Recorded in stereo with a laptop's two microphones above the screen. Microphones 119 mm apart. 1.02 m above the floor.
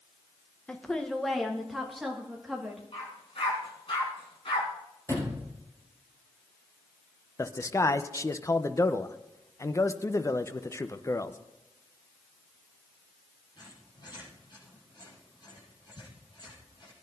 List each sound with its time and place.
0.7 s a woman speaking: 10° left (ahead or behind), 0.8 m; by 2.8 s 5° right (ahead or behind), 2 m
2.9 s a dog barking: 55° left (ahead or behind), 5 m
5.1 s a sliding door: 25° left (ahead or behind), 6 m
7.4 s a man speaking: 25° left (ahead or behind), 0.6 m
13.6 s a squeak: 45° left (ahead or behind), 7.5 m